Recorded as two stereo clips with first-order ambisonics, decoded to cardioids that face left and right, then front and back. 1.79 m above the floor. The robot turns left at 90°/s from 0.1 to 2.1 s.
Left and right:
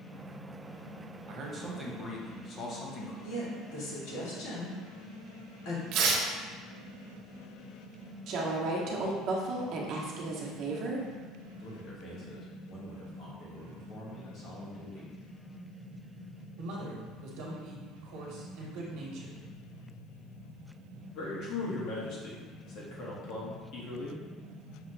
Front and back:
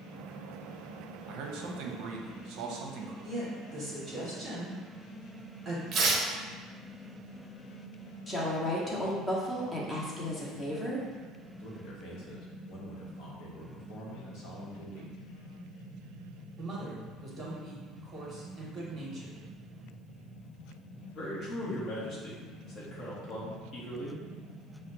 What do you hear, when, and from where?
1.3 s a man speaking: 135° right, 0.6 m; by 3.1 s 150° left, 0.6 m
3.2 s a woman speaking: 105° left, 1.7 m
5.9 s tearing paper: 120° right, 0.6 m
8.3 s a woman speaking: 70° right, 0.7 m
11.6 s a man speaking: 35° left, 1.0 m
16.6 s a man speaking: 110° right, 0.9 m
21.1 s a man speaking: 55° left, 1.0 m